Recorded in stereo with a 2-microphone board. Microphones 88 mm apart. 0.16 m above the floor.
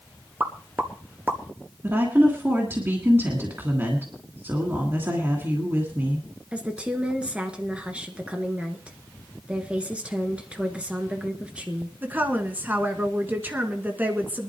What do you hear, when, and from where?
0.4 s a pop: 20° right (ahead or behind), 1.2 m
1.8 s a woman speaking: 25° right (ahead or behind), 1.9 m
6.5 s a woman speaking: 15° right (ahead or behind), 1.8 m
12.0 s a woman speaking: 25° right (ahead or behind), 1.6 m